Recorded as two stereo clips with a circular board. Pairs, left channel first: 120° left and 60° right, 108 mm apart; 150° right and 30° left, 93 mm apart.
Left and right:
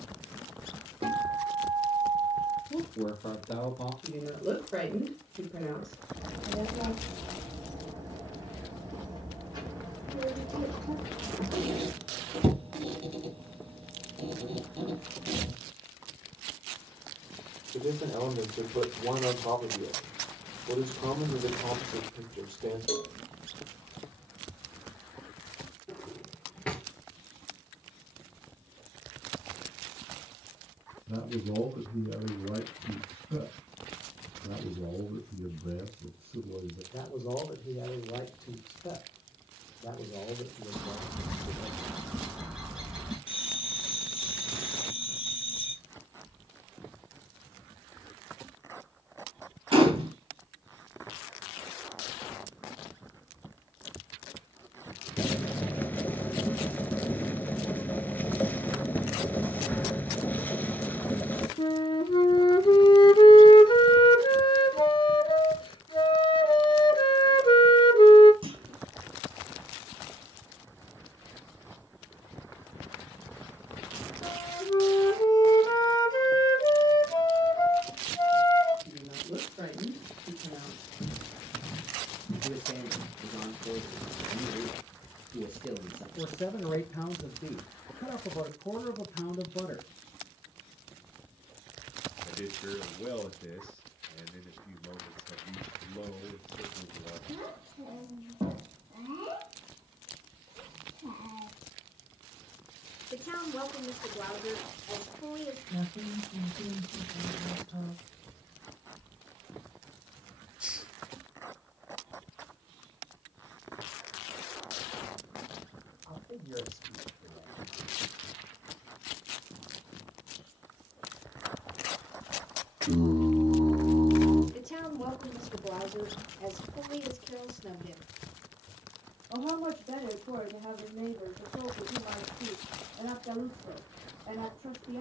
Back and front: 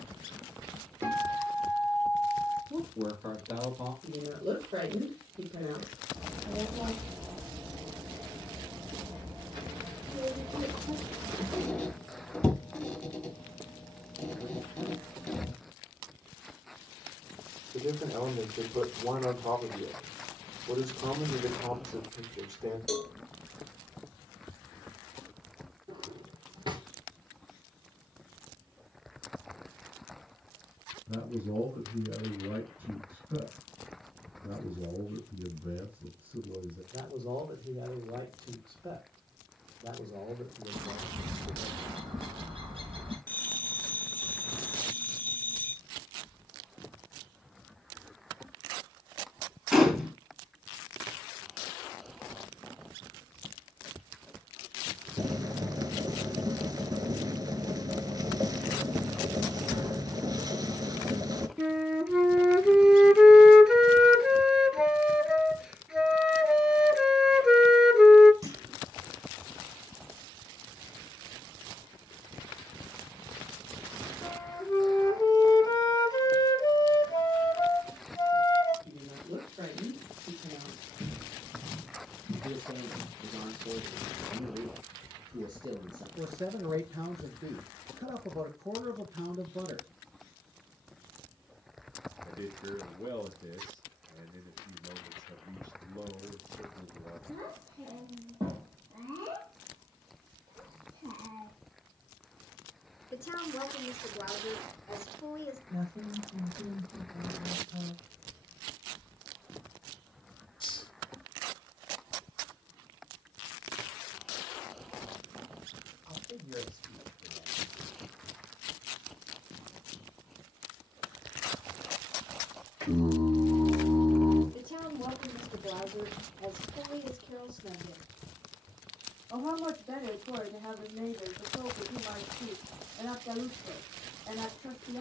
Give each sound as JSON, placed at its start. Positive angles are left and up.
{"t": 1.0, "sound": "a guitar", "azimuth_deg": -30, "distance_m": 2.5}
{"t": 2.7, "sound": "a man speaking", "azimuth_deg": 95, "distance_m": 3.5}
{"t": 4.0, "sound": "a woman speaking", "azimuth_deg": 35, "distance_m": 3.5}
{"t": 6.2, "sound": "a child speaking", "azimuth_deg": -10, "distance_m": 5.0}
{"t": 11.5, "sound": "a squeak", "azimuth_deg": -70, "distance_m": 1.4}
{"t": 17.7, "sound": "a man speaking", "azimuth_deg": -20, "distance_m": 5.5}
{"t": 22.9, "sound": "a cowbell", "azimuth_deg": 125, "distance_m": 2.5}
{"t": 25.9, "sound": "a drawer", "azimuth_deg": 45, "distance_m": 1.4}
{"t": 31.1, "sound": "a man speaking", "azimuth_deg": -40, "distance_m": 5.5}
{"t": 36.9, "sound": "a man speaking", "azimuth_deg": 70, "distance_m": 3.0}
{"t": 40.7, "sound": "a bird", "azimuth_deg": 25, "distance_m": 3.0}
{"t": 43.3, "sound": "a bell", "azimuth_deg": 140, "distance_m": 0.9}
{"t": 49.7, "sound": "a gunshot", "azimuth_deg": -50, "distance_m": 2.5}
{"t": 55.2, "sound": "boiling", "azimuth_deg": 55, "distance_m": 0.8}
{"t": 61.6, "sound": "a flute", "azimuth_deg": 110, "distance_m": 0.7}
{"t": 68.4, "sound": "a clunk", "azimuth_deg": -25, "distance_m": 1.6}
{"t": 74.2, "sound": "a flute", "azimuth_deg": 165, "distance_m": 1.7}
{"t": 78.8, "sound": "a woman speaking", "azimuth_deg": -15, "distance_m": 3.5}
{"t": 81.0, "sound": "footsteps", "azimuth_deg": 85, "distance_m": 1.6}
{"t": 82.4, "sound": "a man speaking", "azimuth_deg": 15, "distance_m": 1.6}
{"t": 86.2, "sound": "a man speaking", "azimuth_deg": 65, "distance_m": 1.7}
{"t": 92.2, "sound": "a man speaking", "azimuth_deg": 45, "distance_m": 2.0}
{"t": 97.3, "sound": "a child speaking", "azimuth_deg": -10, "distance_m": 3.0}
{"t": 103.1, "sound": "a woman speaking", "azimuth_deg": 175, "distance_m": 1.2}
{"t": 105.7, "sound": "a woman speaking", "azimuth_deg": -15, "distance_m": 4.0}
{"t": 110.6, "sound": "a hiss", "azimuth_deg": -140, "distance_m": 0.7}
{"t": 116.0, "sound": "a man speaking", "azimuth_deg": -10, "distance_m": 6.0}
{"t": 122.8, "sound": "singing", "azimuth_deg": -15, "distance_m": 3.5}
{"t": 124.5, "sound": "a woman speaking", "azimuth_deg": 25, "distance_m": 3.5}
{"t": 129.3, "sound": "a woman speaking", "azimuth_deg": -30, "distance_m": 6.5}